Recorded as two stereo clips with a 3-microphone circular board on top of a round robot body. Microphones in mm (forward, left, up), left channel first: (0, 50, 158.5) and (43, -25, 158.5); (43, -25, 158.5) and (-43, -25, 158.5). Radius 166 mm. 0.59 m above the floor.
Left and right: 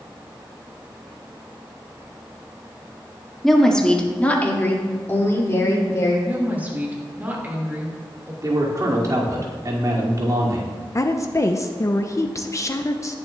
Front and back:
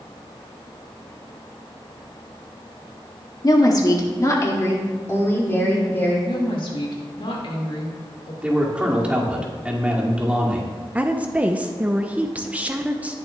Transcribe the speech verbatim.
No, my sweet, not angry, only very, very. No, my sweet, not angry. They were Colonel Talbot and Madame Delaunay. At its base, there were heaps of shattered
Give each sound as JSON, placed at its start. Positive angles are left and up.
{"t": 3.4, "sound": "a woman speaking", "azimuth_deg": 35, "distance_m": 1.7}
{"t": 6.2, "sound": "a woman speaking", "azimuth_deg": 10, "distance_m": 2.0}
{"t": 8.4, "sound": "a man speaking", "azimuth_deg": -105, "distance_m": 2.0}
{"t": 10.9, "sound": "a woman speaking", "azimuth_deg": 120, "distance_m": 0.8}